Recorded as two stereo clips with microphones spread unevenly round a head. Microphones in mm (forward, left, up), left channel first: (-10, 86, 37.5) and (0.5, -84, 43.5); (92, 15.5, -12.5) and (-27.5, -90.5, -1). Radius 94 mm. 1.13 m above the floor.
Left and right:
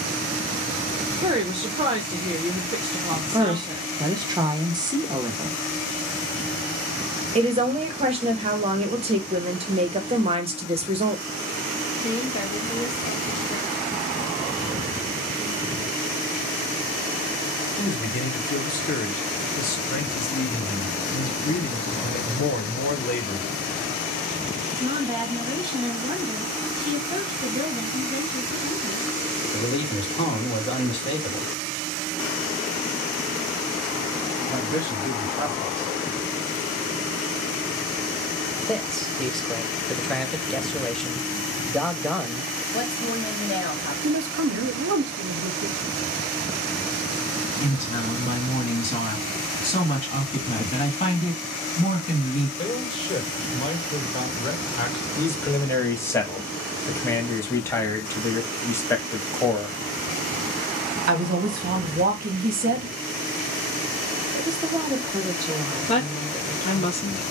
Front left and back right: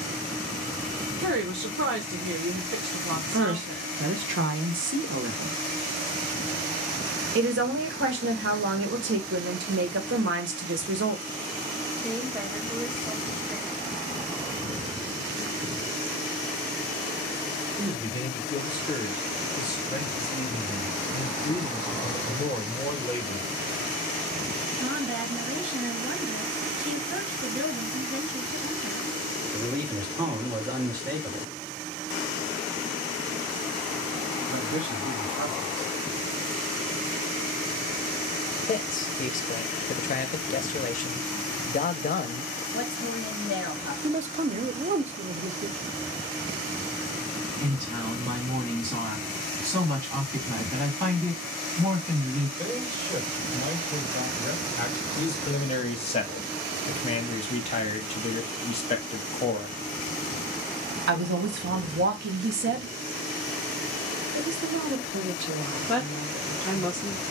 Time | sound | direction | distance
1.2 | a woman speaking | 145° right | 0.7 m
3.1 | a woman speaking | 155° right | 0.7 m
7.3 | a woman speaking | 145° right | 0.8 m
11.9 | a woman speaking | 150° left | 1.4 m
17.8 | a man speaking | 105° left | 1.0 m
24.7 | a woman speaking | 150° right | 1.5 m
29.5 | a man speaking | 150° left | 1.1 m
34.5 | a man speaking | 160° right | 1.3 m
38.7 | a man speaking | 5° left | 0.5 m
42.7 | a woman speaking | 55° left | 0.8 m
44.0 | a man speaking | 90° right | 0.5 m
47.6 | a woman speaking | 145° left | 1.6 m
52.6 | a man speaking | 155° left | 1.3 m
55.2 | a man speaking | 25° left | 0.8 m
61.1 | a woman speaking | 125° right | 0.8 m
64.3 | a woman speaking | 155° right | 0.8 m
65.9 | a woman speaking | 115° left | 0.7 m